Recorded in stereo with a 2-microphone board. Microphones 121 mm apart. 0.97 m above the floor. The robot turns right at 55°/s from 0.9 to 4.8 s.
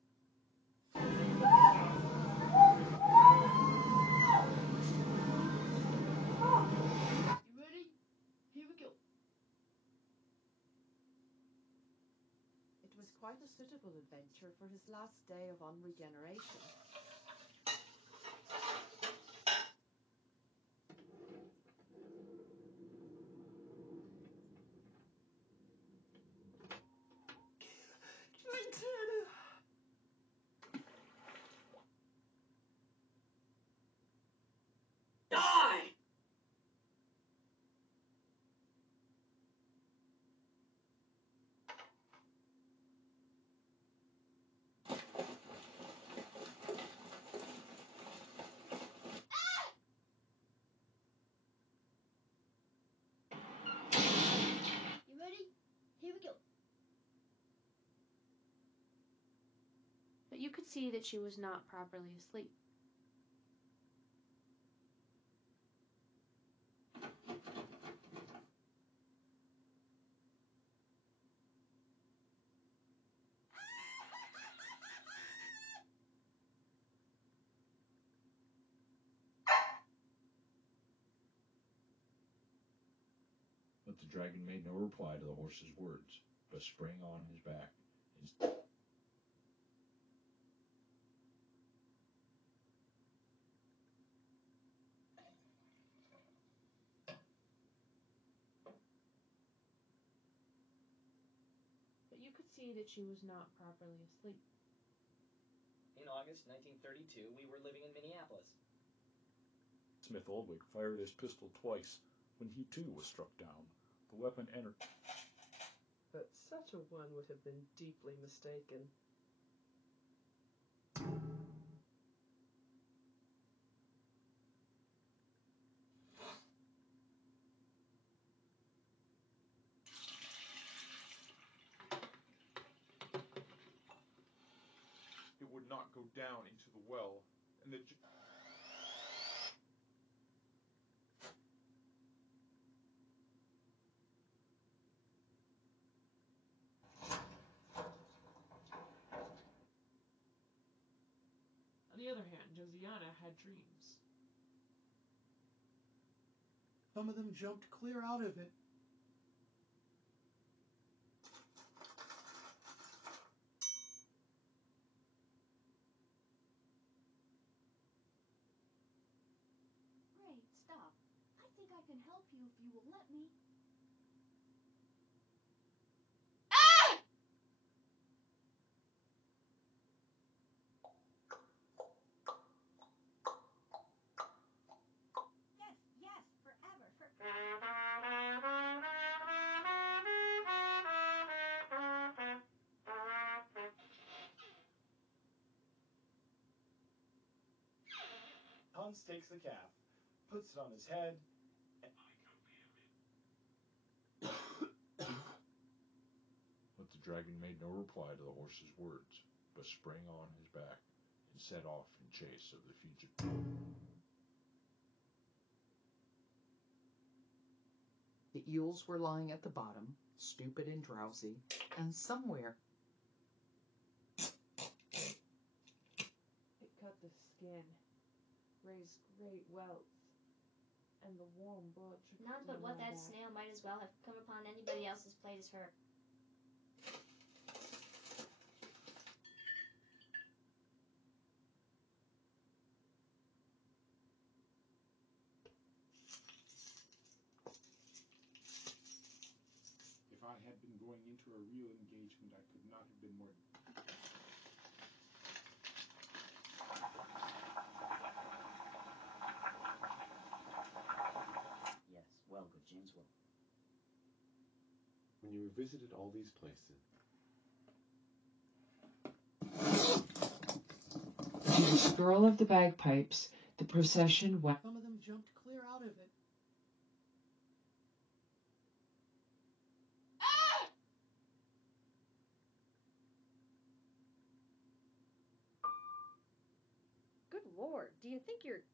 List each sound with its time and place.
0.9 s a scream: 50° left, 1.0 m; by 7.3 s 95° right, 1.0 m
7.4 s a child speaking: 20° right (ahead or behind), 1.5 m
12.8 s a woman speaking: 20° left (ahead or behind), 0.9 m
16.4 s dishes clattering: 55° right (ahead or behind), 0.6 m
20.9 s a sliding door: 20° right (ahead or behind), 0.8 m
27.6 s a sneeze: 15° left (ahead or behind), 0.6 m
30.6 s a splash: 5° left (ahead or behind), 1.0 m
35.3 s a shout: 5° right (ahead or behind), 1.2 m
41.7 s dishes clattering: 5° right (ahead or behind), 0.8 m
44.9 s a rattle: 45° right (ahead or behind), 1.0 m
49.3 s a scream: 30° right (ahead or behind), 1.5 m
53.3 s a door slam: 80° right, 1.0 m
55.1 s a child speaking: 15° right (ahead or behind), 1.5 m
60.3 s a woman speaking: centre (ahead or behind), 0.6 m
66.9 s a rattle: 45° right (ahead or behind), 0.8 m
73.5 s laughter: 15° left (ahead or behind), 0.9 m
79.5 s a dog barking: 30° left (ahead or behind), 0.9 m
83.8 s a man speaking: 75° right (ahead or behind), 1.1 m
88.4 s a whoosh: 35° left (ahead or behind), 1.0 m
95.2 s a clink: 30° right (ahead or behind), 1.5 m
102.1 s a woman speaking: 50° left (ahead or behind), 0.5 m
106.0 s a man speaking: 20° left (ahead or behind), 1.2 m
110.0 s a man speaking: 25° left (ahead or behind), 0.6 m
114.8 s cutlery clinking: 75° left (ahead or behind), 0.6 m
116.1 s a woman speaking: 25° left (ahead or behind), 0.8 m
121.0 s a thud: 25° right (ahead or behind), 0.7 m
125.9 s a hiss: 15° right (ahead or behind), 1.4 m
129.9 s a running tap: 5° right (ahead or behind), 0.7 m
135.4 s a man speaking: 15° left (ahead or behind), 0.8 m
138.0 s sawing: 45° right (ahead or behind), 1.0 m
141.2 s a whoosh: 10° right (ahead or behind), 1.4 m
146.8 s a cupboard door: 25° left (ahead or behind), 1.3 m
151.9 s a woman speaking: 30° left (ahead or behind), 1.4 m
156.9 s a man speaking: 25° right (ahead or behind), 0.9 m
161.2 s cutlery clinking: 35° right (ahead or behind), 0.7 m
163.6 s a chime: 20° left (ahead or behind), 0.5 m
170.2 s a woman speaking: 25° right (ahead or behind), 1.2 m
176.5 s a scream: 5° right (ahead or behind), 0.6 m
180.8 s ticking: 15° left (ahead or behind), 0.9 m
185.6 s a woman speaking: 40° left (ahead or behind), 1.0 m
187.2 s a trumpet: 20° right (ahead or behind), 1.5 m
193.8 s a squeak: 65° right (ahead or behind), 1.1 m
198.7 s a man speaking: 20° right (ahead or behind), 1.5 m
202.0 s whispering: 10° right (ahead or behind), 0.8 m
204.2 s a cough: 25° right (ahead or behind), 1.2 m
206.8 s a man speaking: 40° left (ahead or behind), 0.6 m
213.2 s a thud: centre (ahead or behind), 0.9 m
218.3 s a woman speaking: 30° left (ahead or behind), 0.6 m
221.5 s crushing: 15° right (ahead or behind), 1.4 m
224.2 s tape being pulled: 60° left (ahead or behind), 0.7 m
226.6 s a woman speaking: 35° left (ahead or behind), 0.7 m
232.2 s a woman speaking: 70° right (ahead or behind), 1.4 m
234.7 s a cowbell: 45° right (ahead or behind), 1.0 m
236.8 s a crack: 60° right (ahead or behind), 1.3 m
239.2 s a clink: 80° right, 1.2 m
245.4 s keys jangling: 30° left (ahead or behind), 0.6 m
250.1 s a man speaking: 70° right (ahead or behind), 1.4 m
253.5 s crumpling: 20° right (ahead or behind), 1.0 m
256.6 s boiling: 55° right (ahead or behind), 1.3 m
261.9 s a man speaking: 65° right (ahead or behind), 1.2 m
265.2 s a man speaking: 10° right (ahead or behind), 0.7 m
266.9 s a drawer: 20° right (ahead or behind), 0.5 m
269.4 s a zipper: 20° left (ahead or behind), 0.8 m
271.4 s a woman speaking: 70° right (ahead or behind), 1.2 m
274.6 s a man speaking: 40° right (ahead or behind), 0.7 m
280.2 s a scream: 35° left (ahead or behind), 1.1 m
285.6 s a piano: 25° left (ahead or behind), 0.9 m
287.3 s a woman speaking: 5° left (ahead or behind), 0.5 m